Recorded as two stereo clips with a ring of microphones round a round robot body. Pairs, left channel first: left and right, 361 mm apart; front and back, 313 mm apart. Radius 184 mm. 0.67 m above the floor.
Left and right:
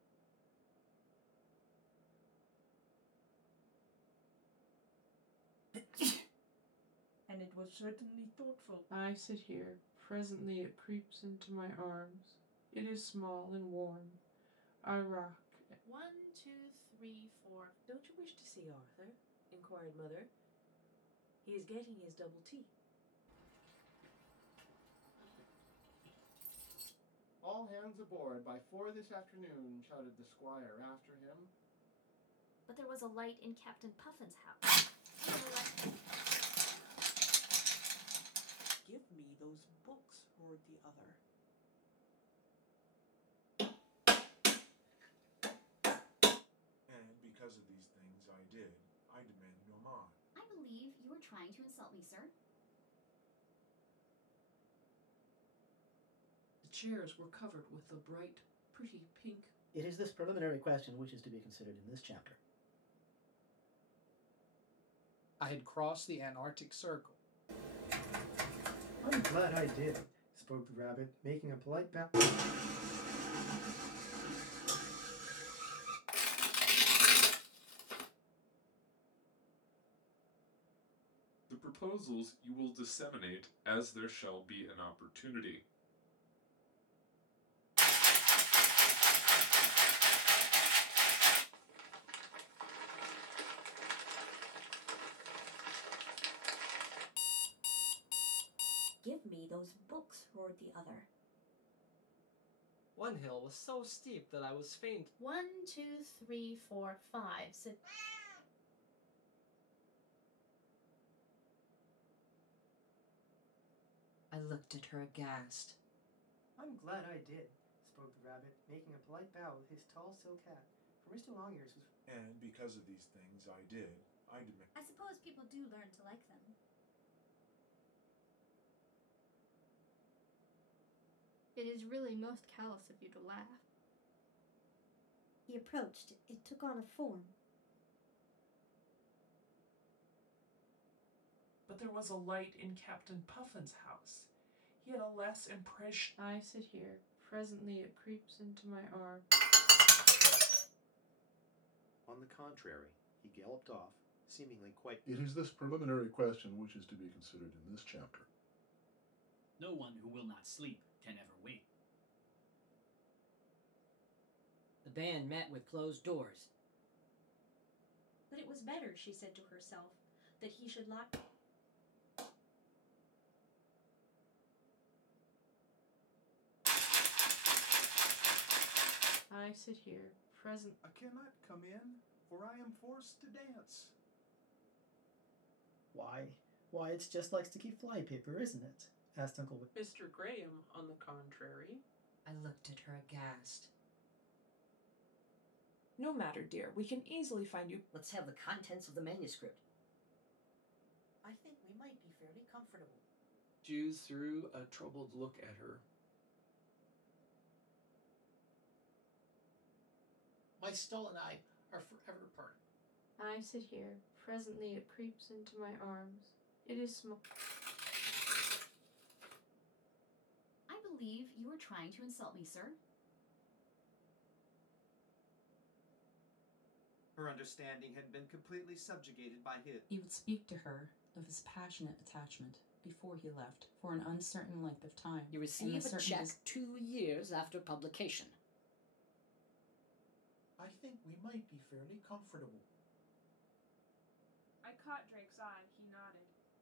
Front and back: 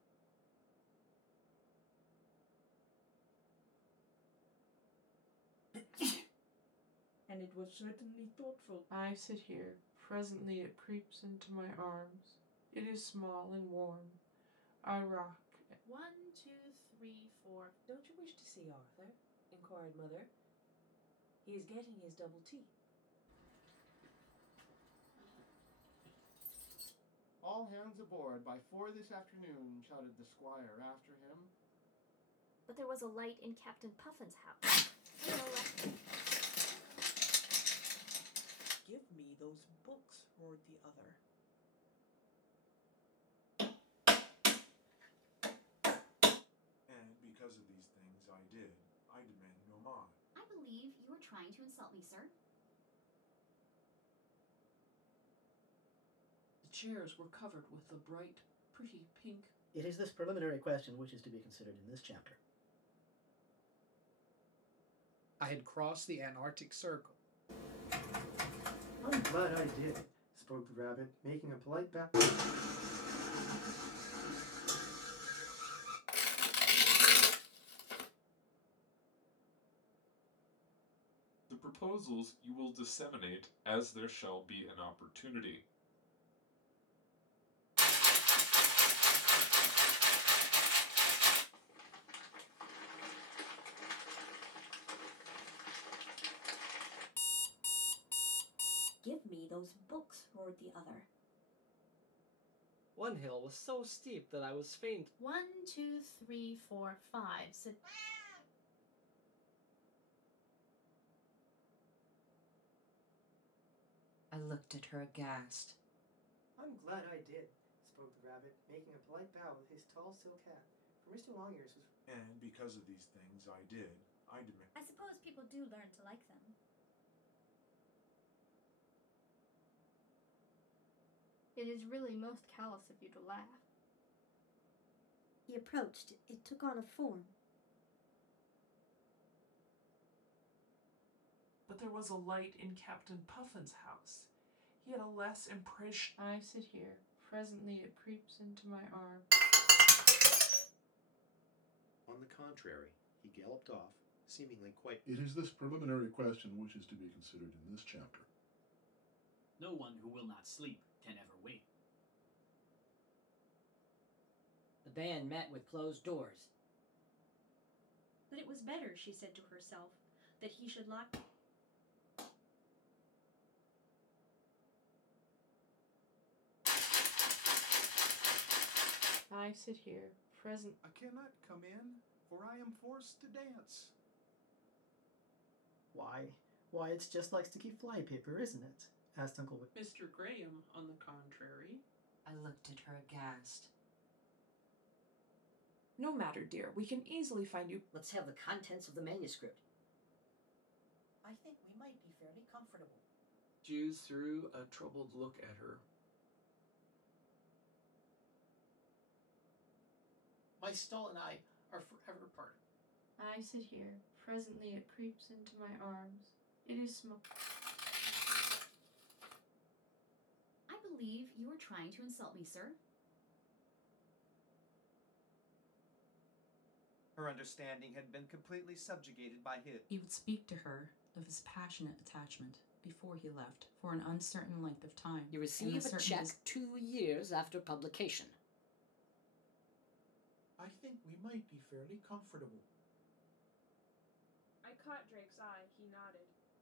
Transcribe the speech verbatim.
And it was certainly thoughtful. I sit here. Presently it creeps into my arms. It is small and warm. I rock. One, two, three, four. Don't you wish to see Arthur? Inquired Mother. He is getting his double tea. All hands aboard by four this afternoon, shouted the squire after him. But there was a light in Captain Puffin's house. Give me those books, roared the other. And because of these things I did, I demand no more. I believe you are trying to insult me, sir. The chairs were covered with a bright, pretty pink... It is this preliminary question which is to be considered in this chapter. I had crossed the Antarctic Circle. I'm glad I did, spoke the rabbit, making a polite bow. The proposals you will disseminate as there shall be an opportunity. Give me those books, roared the other. One hill was so steep that I was faint. One, two, three, four, five, said... I looked at her aghast. I'm glad I did, spoke the rabbit, making a polite bow with his tall silk hat, for Mister Longears was... And because of these things I did, I demand... I suppose people do learn to like them. It is really most callous of you to laugh. He approached. It took on a form. But there was a light in Captain Puffin's house. He had a less impression. I sit here. Presently it creeps into my arm. On the contrary, he galloped off, seemingly quite... It is this preliminary question which is to be considered in this chapter. No one who will not sleep can ever wake. The band met with closed doors. But it was better, she said to herself, that he should lock... I sit here, present... I cannot come in, for I am forced to dance. Why? Why, it's just like sticky flypaper, isn't it? Asked Uncle Wick. Mister Graham, on the contrary. I looked at her aghast. No matter, dear. We can easily find you... Let's have the contents of the manuscript. I think we might be fairly comfortable. Jews threw a troubled look at her. My stall and I are forever apart. I sit here. Presently it creeps into my arms. It is small... I believe you are trying to insult me, sir. Her understanding had been completely subjugated by his. He would speak to her of his passionate attachment before he left for an uncertain length of time. You receive a check two years after publication. I think we might be fairly comfortable. I caught Drake's eye. He nodded.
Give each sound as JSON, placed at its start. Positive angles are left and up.
{"t": 5.7, "sound": "a sneeze", "azimuth_deg": -90, "distance_m": 0.6}
{"t": 7.3, "sound": "a woman speaking", "azimuth_deg": -60, "distance_m": 1.1}
{"t": 8.9, "sound": "a woman speaking", "azimuth_deg": -165, "distance_m": 1.0}
{"t": 15.8, "sound": "a woman speaking", "azimuth_deg": -105, "distance_m": 1.1}
{"t": 17.9, "sound": "a woman speaking", "azimuth_deg": -110, "distance_m": 1.1}
{"t": 23.3, "sound": "keys jangling", "azimuth_deg": -120, "distance_m": 1.1}
{"t": 27.4, "sound": "a man speaking", "azimuth_deg": 45, "distance_m": 1.1}
{"t": 32.7, "sound": "a woman speaking", "azimuth_deg": 105, "distance_m": 0.7}
{"t": 34.6, "sound": "a zipper", "azimuth_deg": -60, "distance_m": 1.0}
{"t": 38.9, "sound": "a woman speaking", "azimuth_deg": 40, "distance_m": 0.8}
{"t": 43.6, "sound": "hammering", "azimuth_deg": -150, "distance_m": 1.5}
{"t": 46.9, "sound": "a man speaking", "azimuth_deg": -50, "distance_m": 0.7}
{"t": 50.4, "sound": "a woman speaking", "azimuth_deg": 170, "distance_m": 1.2}
{"t": 56.6, "sound": "a woman speaking", "azimuth_deg": -105, "distance_m": 1.2}
{"t": 59.7, "sound": "a man speaking", "azimuth_deg": -130, "distance_m": 1.1}
{"t": 65.4, "sound": "a man speaking", "azimuth_deg": 150, "distance_m": 0.5}
{"t": 67.5, "sound": "typing on a keyboard", "azimuth_deg": -100, "distance_m": 1.5}
{"t": 69.0, "sound": "a man speaking", "azimuth_deg": -85, "distance_m": 1.1}
{"t": 72.1, "sound": "a drill", "azimuth_deg": -145, "distance_m": 0.8}
{"t": 76.1, "sound": "tearing paper", "azimuth_deg": 35, "distance_m": 1.0}
{"t": 81.5, "sound": "a man speaking", "azimuth_deg": 55, "distance_m": 1.0}
{"t": 87.8, "sound": "a rattle", "azimuth_deg": -130, "distance_m": 1.4}
{"t": 91.5, "sound": "a rattle", "azimuth_deg": -80, "distance_m": 0.8}
{"t": 97.2, "sound": "an alarm clock", "azimuth_deg": 85, "distance_m": 0.6}
{"t": 99.0, "sound": "a woman speaking", "azimuth_deg": -50, "distance_m": 1.0}
{"t": 103.0, "sound": "a man speaking", "azimuth_deg": 115, "distance_m": 0.7}
{"t": 105.2, "sound": "a woman speaking", "azimuth_deg": 20, "distance_m": 0.9}
{"t": 107.8, "sound": "a cat meowing", "azimuth_deg": -155, "distance_m": 1.6}
{"t": 114.3, "sound": "a woman speaking", "azimuth_deg": 95, "distance_m": 1.0}
{"t": 116.6, "sound": "a man speaking", "azimuth_deg": 175, "distance_m": 1.5}
{"t": 122.1, "sound": "a man speaking", "azimuth_deg": -30, "distance_m": 0.8}
{"t": 124.8, "sound": "a woman speaking", "azimuth_deg": 100, "distance_m": 0.9}
{"t": 131.6, "sound": "a woman speaking", "azimuth_deg": -75, "distance_m": 0.6}
{"t": 135.5, "sound": "a woman speaking", "azimuth_deg": 30, "distance_m": 0.6}
{"t": 141.7, "sound": "a woman speaking", "azimuth_deg": -150, "distance_m": 2.0}
{"t": 146.2, "sound": "a woman speaking", "azimuth_deg": -145, "distance_m": 1.4}
{"t": 149.3, "sound": "breaking glass", "azimuth_deg": -155, "distance_m": 1.8}
{"t": 152.1, "sound": "a man speaking", "azimuth_deg": 10, "distance_m": 0.6}
{"t": 155.1, "sound": "a man speaking", "azimuth_deg": 175, "distance_m": 1.0}
{"t": 159.6, "sound": "a man speaking", "azimuth_deg": -110, "distance_m": 0.8}
{"t": 164.8, "sound": "a man speaking", "azimuth_deg": -95, "distance_m": 0.5}
{"t": 168.3, "sound": "a woman speaking", "azimuth_deg": 150, "distance_m": 0.8}
{"t": 171.1, "sound": "an explosion", "azimuth_deg": -90, "distance_m": 1.4}
{"t": 176.7, "sound": "a rattle", "azimuth_deg": -50, "distance_m": 0.8}
{"t": 179.3, "sound": "a woman speaking", "azimuth_deg": 125, "distance_m": 0.9}
{"t": 180.8, "sound": "a man speaking", "azimuth_deg": 170, "distance_m": 0.9}
{"t": 185.9, "sound": "a man speaking", "azimuth_deg": -150, "distance_m": 0.9}
{"t": 189.8, "sound": "a woman speaking", "azimuth_deg": 135, "distance_m": 1.7}
{"t": 192.2, "sound": "a woman speaking", "azimuth_deg": -150, "distance_m": 1.9}
{"t": 196.0, "sound": "a woman speaking", "azimuth_deg": 145, "distance_m": 0.6}
{"t": 197.9, "sound": "a man speaking", "azimuth_deg": -170, "distance_m": 1.0}
{"t": 201.2, "sound": "a man speaking", "azimuth_deg": -150, "distance_m": 1.7}
{"t": 203.6, "sound": "a man speaking", "azimuth_deg": -155, "distance_m": 1.5}
{"t": 210.6, "sound": "a man speaking", "azimuth_deg": -75, "distance_m": 1.1}
{"t": 213.2, "sound": "a woman speaking", "azimuth_deg": 140, "distance_m": 1.6}
{"t": 217.2, "sound": "tearing paper", "azimuth_deg": -150, "distance_m": 2.0}
{"t": 220.7, "sound": "a woman speaking", "azimuth_deg": 135, "distance_m": 1.0}
{"t": 227.2, "sound": "a man speaking", "azimuth_deg": 85, "distance_m": 0.9}
{"t": 229.9, "sound": "a woman speaking", "azimuth_deg": 15, "distance_m": 0.9}
{"t": 235.3, "sound": "a man speaking", "azimuth_deg": 40, "distance_m": 0.6}
{"t": 240.6, "sound": "a man speaking", "azimuth_deg": 140, "distance_m": 1.1}
{"t": 244.6, "sound": "a woman speaking", "azimuth_deg": -60, "distance_m": 1.4}